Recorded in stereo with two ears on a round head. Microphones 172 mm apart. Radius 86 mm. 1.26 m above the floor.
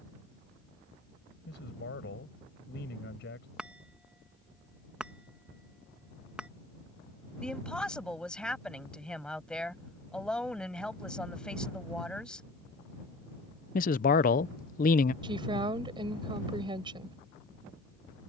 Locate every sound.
1.5 s a man speaking: 60° left (ahead or behind)
3.6 s a chime: 5° right (ahead or behind)
7.4 s a woman speaking: 5° left (ahead or behind)
13.8 s a man speaking: 45° left (ahead or behind)
15.2 s a woman speaking: 25° right (ahead or behind)